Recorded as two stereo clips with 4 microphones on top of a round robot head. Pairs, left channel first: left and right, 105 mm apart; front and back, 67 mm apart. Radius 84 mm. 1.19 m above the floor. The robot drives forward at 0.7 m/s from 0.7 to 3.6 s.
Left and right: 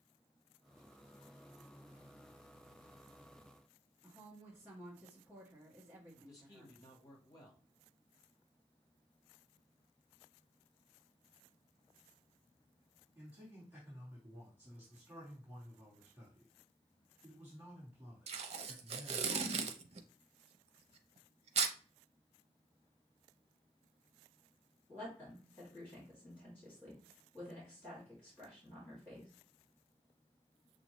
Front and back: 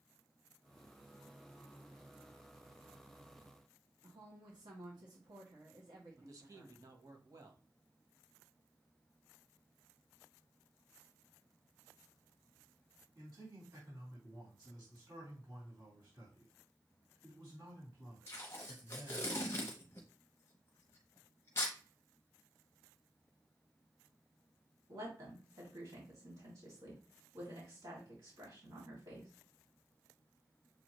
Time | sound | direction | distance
4.0 | a woman speaking | 170° right | 1.3 m
6.2 | a man speaking | 150° left | 1.3 m
13.2 | a man speaking | 165° right | 3.5 m
18.3 | tape being pulled | 65° right | 0.6 m
24.9 | a woman speaking | 165° left | 2.5 m